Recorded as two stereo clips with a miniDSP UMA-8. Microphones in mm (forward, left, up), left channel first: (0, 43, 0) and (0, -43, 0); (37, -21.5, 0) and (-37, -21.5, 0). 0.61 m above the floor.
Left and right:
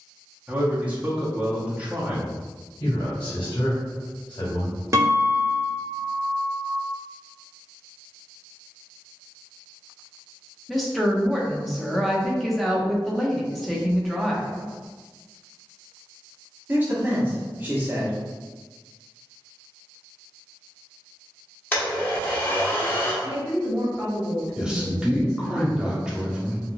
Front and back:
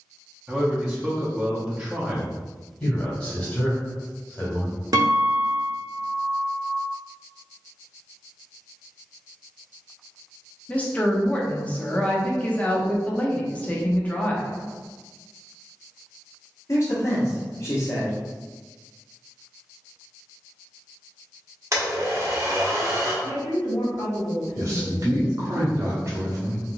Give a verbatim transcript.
However, he spoke up well of the tribe. "You're up, sister," said one. Mister Norton, sir, I think is out with the ladies taking a drive. "There's the fence," she said. I agree the more probable "Yes, indeed," cried Dot joyfully.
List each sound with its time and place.
0.5 s a man speaking: 115° right, 0.9 m
2.8 s a man speaking: 70° left, 1.7 m
4.9 s a guitar: 145° right, 0.7 m
10.7 s a woman speaking: straight ahead, 0.6 m
16.7 s a man speaking: 30° right, 1.3 m
21.7 s a blender: 150° left, 0.9 m
23.2 s a woman speaking: 40° right, 1.0 m
24.6 s a man speaking: 165° right, 0.7 m